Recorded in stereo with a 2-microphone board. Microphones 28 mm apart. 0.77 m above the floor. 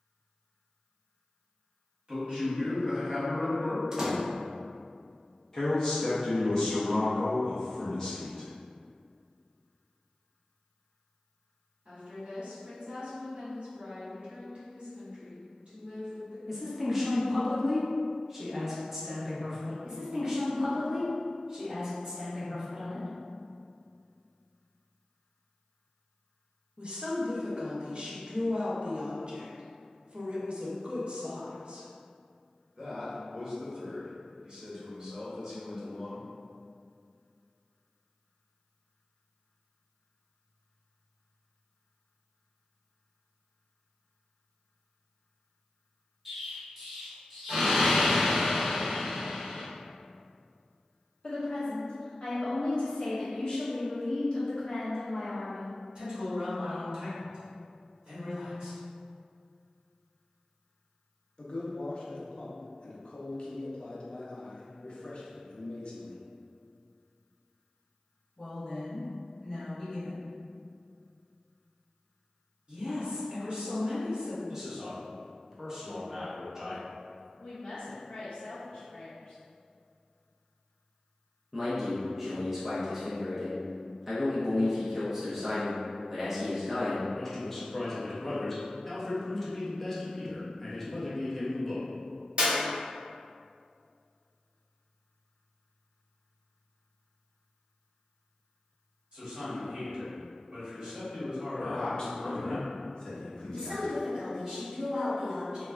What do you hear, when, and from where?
2.1 s a man speaking: 45° right (ahead or behind), 1.7 m
3.9 s a door slam: 25° right (ahead or behind), 0.5 m
5.5 s a man speaking: 25° left (ahead or behind), 0.5 m
11.8 s a woman speaking: 50° right (ahead or behind), 1.3 m
16.5 s a woman speaking: 10° right (ahead or behind), 0.7 m
19.8 s a woman speaking: 40° right (ahead or behind), 0.7 m
26.8 s a woman speaking: 45° right (ahead or behind), 0.6 m
32.7 s a man speaking: 35° right (ahead or behind), 1.2 m
46.2 s an explosion: 10° right (ahead or behind), 1.2 m
51.2 s a woman speaking: 45° left (ahead or behind), 1.0 m
56.0 s a man speaking: 35° right (ahead or behind), 1.3 m
61.4 s a man speaking: 45° left (ahead or behind), 0.5 m
68.4 s a woman speaking: 20° left (ahead or behind), 1.6 m
72.7 s a woman speaking: 45° right (ahead or behind), 1.7 m
74.5 s a man speaking: 20° right (ahead or behind), 0.7 m
77.4 s a woman speaking: 40° left (ahead or behind), 0.5 m
81.5 s a man speaking: 5° right (ahead or behind), 0.6 m
87.2 s a man speaking: 15° left (ahead or behind), 0.7 m
92.4 s a clap: 45° right (ahead or behind), 0.9 m
99.1 s a man speaking: 40° right (ahead or behind), 1.6 m
101.6 s a man speaking: 40° left (ahead or behind), 1.2 m
103.5 s a woman speaking: 40° right (ahead or behind), 1.7 m